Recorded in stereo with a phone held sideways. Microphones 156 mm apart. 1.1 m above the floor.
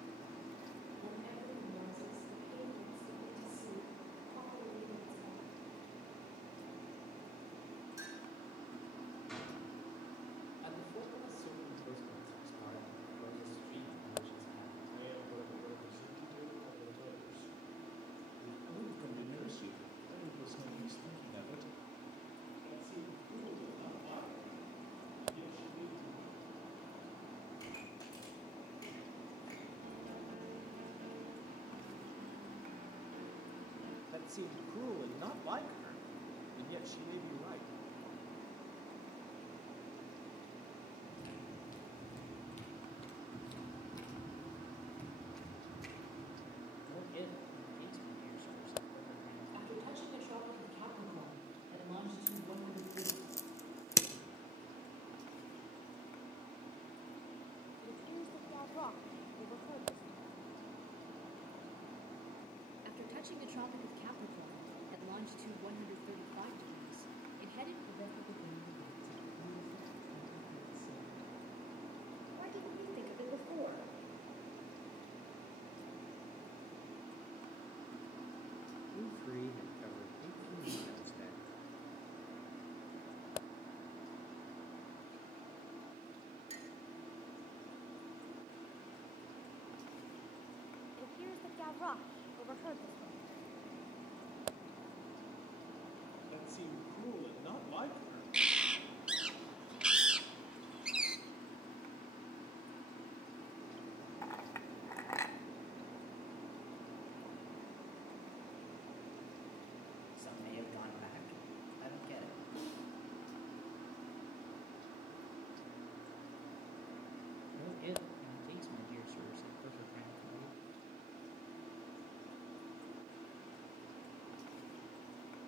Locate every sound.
1.0 s a woman speaking: 70° right (ahead or behind), 3.5 m
8.0 s a clink: 20° right (ahead or behind), 5.5 m
9.3 s a gunshot: centre (ahead or behind), 3.5 m
10.6 s a man speaking: 40° left (ahead or behind), 3 m
14.9 s a man speaking: 30° right (ahead or behind), 4 m
18.7 s a man speaking: 25° right (ahead or behind), 1.9 m
22.6 s a man speaking: 55° right (ahead or behind), 9.5 m
27.6 s a pop: 25° left (ahead or behind), 5 m
29.8 s a piano: 55° right (ahead or behind), 0.8 m
34.1 s a man speaking: 25° right (ahead or behind), 1.2 m
41.0 s footsteps: 70° left (ahead or behind), 3 m; by 46.6 s 5° right (ahead or behind), 4 m
46.9 s a man speaking: 65° left (ahead or behind), 2 m
49.5 s a woman speaking: 45° right (ahead or behind), 6.5 m
52.3 s scissors: 20° left (ahead or behind), 0.7 m
57.8 s a woman speaking: 30° left (ahead or behind), 0.5 m
62.9 s a woman speaking: 65° right (ahead or behind), 1.0 m
67.9 s a woman speaking: 60° left (ahead or behind), 1.2 m
72.4 s a woman speaking: 50° right (ahead or behind), 1.7 m
78.9 s a man speaking: 10° left (ahead or behind), 1.2 m
80.4 s a sneeze: 85° right, 8 m
86.5 s a clink: 45° right (ahead or behind), 1.4 m
91.0 s a woman speaking: 10° left (ahead or behind), 0.6 m
96.3 s a man speaking: 40° left (ahead or behind), 1.5 m
98.3 s a bird: 5° right (ahead or behind), 0.7 m
104.2 s a clink: 20° left (ahead or behind), 0.7 m
110.2 s a man speaking: 55° left (ahead or behind), 2 m
112.5 s a snare drum: 45° left (ahead or behind), 2.5 m
117.6 s a man speaking: 75° right (ahead or behind), 0.9 m